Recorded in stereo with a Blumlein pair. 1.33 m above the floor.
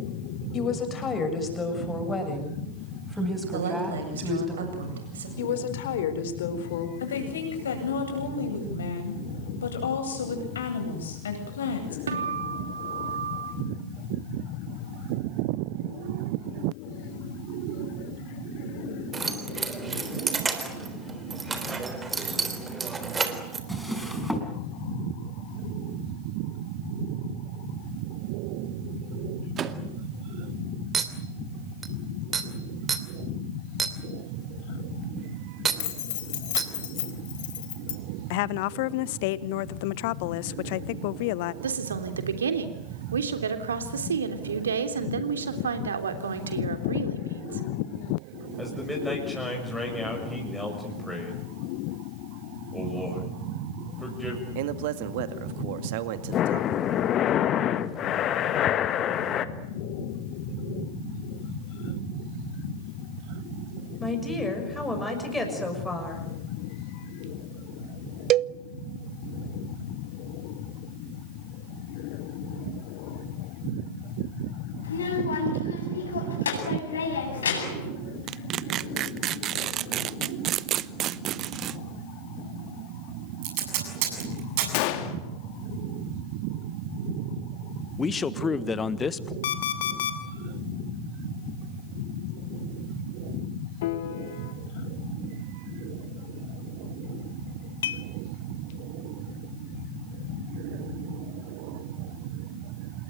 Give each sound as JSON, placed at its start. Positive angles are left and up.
{"t": 0.5, "sound": "a woman speaking", "azimuth_deg": 30, "distance_m": 6.0}
{"t": 3.5, "sound": "a woman speaking", "azimuth_deg": -65, "distance_m": 8.0}
{"t": 5.4, "sound": "a woman speaking", "azimuth_deg": 55, "distance_m": 4.0}
{"t": 7.0, "sound": "a woman speaking", "azimuth_deg": 65, "distance_m": 9.0}
{"t": 12.1, "sound": "a guitar", "azimuth_deg": -70, "distance_m": 4.0}
{"t": 19.1, "sound": "keys jangling", "azimuth_deg": -15, "distance_m": 4.0}
{"t": 23.7, "sound": "a drawer", "azimuth_deg": 0, "distance_m": 5.0}
{"t": 29.6, "sound": "a microwave", "azimuth_deg": -25, "distance_m": 2.0}
{"t": 30.9, "sound": "a clink", "azimuth_deg": -20, "distance_m": 2.5}
{"t": 35.8, "sound": "keys jangling", "azimuth_deg": 55, "distance_m": 4.0}
{"t": 38.3, "sound": "a woman speaking", "azimuth_deg": 50, "distance_m": 1.0}
{"t": 41.6, "sound": "a woman speaking", "azimuth_deg": -70, "distance_m": 3.0}
{"t": 48.6, "sound": "a man speaking", "azimuth_deg": 5, "distance_m": 6.0}
{"t": 54.5, "sound": "a man speaking", "azimuth_deg": -50, "distance_m": 2.0}
{"t": 56.3, "sound": "breathing", "azimuth_deg": 30, "distance_m": 1.5}
{"t": 64.0, "sound": "a woman speaking", "azimuth_deg": 5, "distance_m": 6.5}
{"t": 68.3, "sound": "a cowbell", "azimuth_deg": -35, "distance_m": 0.7}
{"t": 74.8, "sound": "a child speaking", "azimuth_deg": 70, "distance_m": 8.5}
{"t": 78.3, "sound": "tearing paper", "azimuth_deg": -35, "distance_m": 0.9}
{"t": 83.4, "sound": "tape being pulled", "azimuth_deg": -50, "distance_m": 7.5}
{"t": 84.7, "sound": "a gunshot", "azimuth_deg": 45, "distance_m": 2.5}
{"t": 88.0, "sound": "a man speaking", "azimuth_deg": 15, "distance_m": 1.4}
{"t": 89.4, "sound": "an alarm clock", "azimuth_deg": 60, "distance_m": 2.5}
{"t": 93.8, "sound": "a piano", "azimuth_deg": 55, "distance_m": 2.5}
{"t": 97.8, "sound": "dishes clattering", "azimuth_deg": 60, "distance_m": 1.3}